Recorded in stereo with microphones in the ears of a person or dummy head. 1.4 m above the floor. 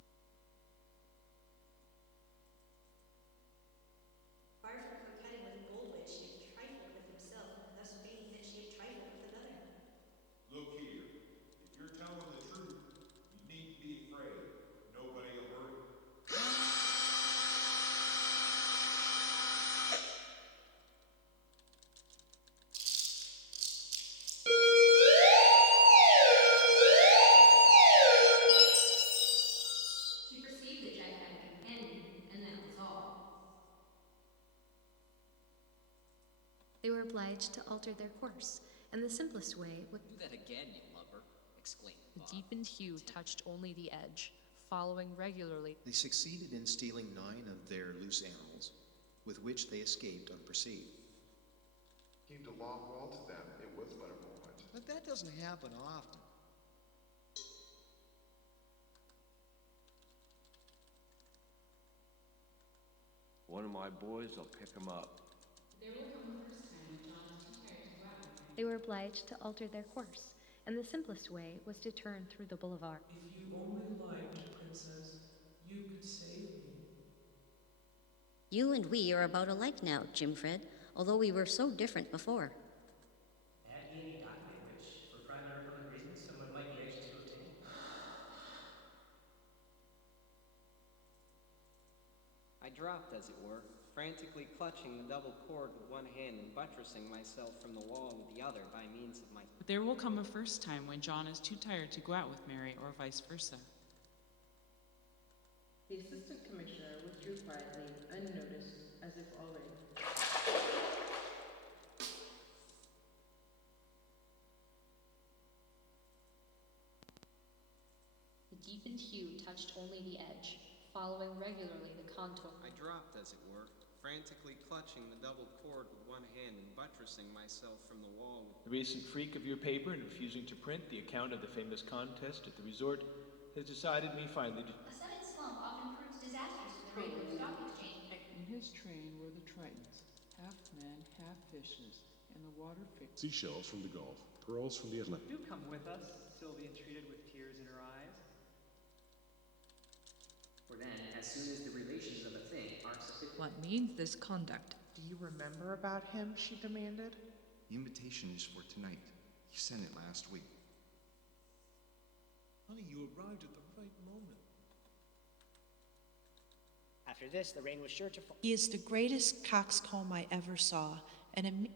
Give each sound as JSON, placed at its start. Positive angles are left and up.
{"t": 4.6, "sound": "a woman speaking", "side_deg": -65, "distance_m": 5.5}
{"t": 10.5, "sound": "a man speaking", "side_deg": -55, "distance_m": 7.0}
{"t": 16.3, "sound": "a drill", "side_deg": 15, "distance_m": 2.0}
{"t": 22.7, "sound": "chewing", "side_deg": -80, "distance_m": 6.0}
{"t": 24.5, "sound": "a siren", "side_deg": -35, "distance_m": 8.5}
{"t": 28.5, "sound": "a chime", "side_deg": 65, "distance_m": 3.5}
{"t": 30.3, "sound": "a woman speaking", "side_deg": -65, "distance_m": 10.0}
{"t": 36.8, "sound": "a woman speaking", "side_deg": -70, "distance_m": 1.1}
{"t": 40.1, "sound": "a man speaking", "side_deg": 80, "distance_m": 2.0}
{"t": 42.1, "sound": "a woman speaking", "side_deg": 75, "distance_m": 0.5}
{"t": 45.9, "sound": "a man speaking", "side_deg": -70, "distance_m": 1.3}
{"t": 52.3, "sound": "a woman speaking", "side_deg": 5, "distance_m": 5.5}
{"t": 54.7, "sound": "a man speaking", "side_deg": 65, "distance_m": 1.2}
{"t": 57.4, "sound": "a cowbell", "side_deg": 75, "distance_m": 4.0}
{"t": 63.5, "sound": "a man speaking", "side_deg": -15, "distance_m": 1.0}
{"t": 65.7, "sound": "a woman speaking", "side_deg": -65, "distance_m": 6.5}
{"t": 68.6, "sound": "a woman speaking", "side_deg": 10, "distance_m": 0.7}
{"t": 73.1, "sound": "a woman speaking", "side_deg": -75, "distance_m": 8.0}
{"t": 78.5, "sound": "a woman speaking", "side_deg": 70, "distance_m": 0.7}
{"t": 83.6, "sound": "a man speaking", "side_deg": -80, "distance_m": 8.5}
{"t": 87.6, "sound": "breathing", "side_deg": -55, "distance_m": 9.5}
{"t": 92.6, "sound": "a man speaking", "side_deg": 40, "distance_m": 1.6}
{"t": 99.6, "sound": "a woman speaking", "side_deg": 70, "distance_m": 0.9}
{"t": 105.9, "sound": "a woman speaking", "side_deg": 10, "distance_m": 4.0}
{"t": 110.0, "sound": "a splash", "side_deg": 15, "distance_m": 4.5}
{"t": 112.0, "sound": "a snare drum", "side_deg": -70, "distance_m": 3.5}
{"t": 118.5, "sound": "a woman speaking", "side_deg": -25, "distance_m": 2.5}
{"t": 122.6, "sound": "a man speaking", "side_deg": -75, "distance_m": 1.5}
{"t": 128.7, "sound": "a man speaking", "side_deg": 30, "distance_m": 1.4}
{"t": 134.9, "sound": "a woman speaking", "side_deg": -50, "distance_m": 8.5}
{"t": 136.9, "sound": "a woman speaking", "side_deg": 25, "distance_m": 4.0}
{"t": 138.3, "sound": "a woman speaking", "side_deg": 15, "distance_m": 1.6}
{"t": 143.2, "sound": "a man speaking", "side_deg": -25, "distance_m": 1.1}
{"t": 145.3, "sound": "a man speaking", "side_deg": 10, "distance_m": 2.5}
{"t": 150.7, "sound": "a man speaking", "side_deg": -60, "distance_m": 2.5}
{"t": 153.4, "sound": "a woman speaking", "side_deg": -65, "distance_m": 0.7}
{"t": 154.9, "sound": "a woman speaking", "side_deg": -20, "distance_m": 1.6}
{"t": 157.7, "sound": "a man speaking", "side_deg": -90, "distance_m": 1.0}
{"t": 162.7, "sound": "a man speaking", "side_deg": -55, "distance_m": 1.6}
{"t": 167.1, "sound": "a man speaking", "side_deg": 40, "distance_m": 1.1}
{"t": 168.4, "sound": "a woman speaking", "side_deg": -40, "distance_m": 0.6}